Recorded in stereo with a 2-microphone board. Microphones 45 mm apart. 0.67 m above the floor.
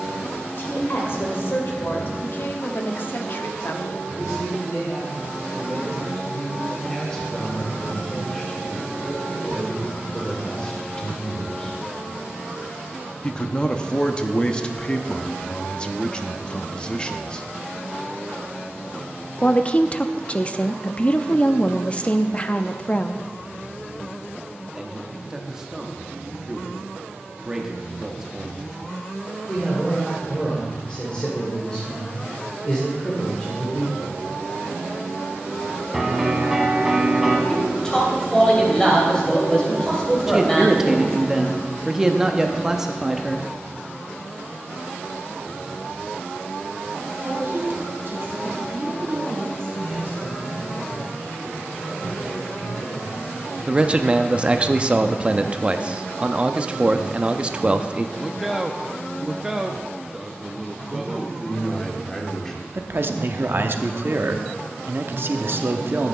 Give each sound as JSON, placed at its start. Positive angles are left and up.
{"t": 0.6, "sound": "a woman speaking", "side_deg": 55, "distance_m": 2.5}
{"t": 2.2, "sound": "a woman speaking", "side_deg": 50, "distance_m": 0.9}
{"t": 4.1, "sound": "a man speaking", "side_deg": 75, "distance_m": 5.5}
{"t": 6.8, "sound": "a man speaking", "side_deg": 20, "distance_m": 2.5}
{"t": 13.2, "sound": "a man speaking", "side_deg": 20, "distance_m": 0.7}
{"t": 19.4, "sound": "a woman speaking", "side_deg": 30, "distance_m": 0.5}
{"t": 24.7, "sound": "a man speaking", "side_deg": -15, "distance_m": 1.1}
{"t": 29.4, "sound": "a man speaking", "side_deg": 20, "distance_m": 1.8}
{"t": 35.9, "sound": "a piano", "side_deg": -10, "distance_m": 1.5}
{"t": 37.5, "sound": "a man speaking", "side_deg": 15, "distance_m": 3.0}
{"t": 40.3, "sound": "a man speaking", "side_deg": -10, "distance_m": 0.7}
{"t": 47.2, "sound": "a woman speaking", "side_deg": -60, "distance_m": 3.0}
{"t": 49.8, "sound": "a man speaking", "side_deg": 50, "distance_m": 2.0}
{"t": 53.7, "sound": "a man speaking", "side_deg": -25, "distance_m": 0.5}
{"t": 58.2, "sound": "a man speaking", "side_deg": -10, "distance_m": 0.6}
{"t": 60.9, "sound": "a man speaking", "side_deg": 15, "distance_m": 2.0}
{"t": 62.7, "sound": "a man speaking", "side_deg": -50, "distance_m": 0.8}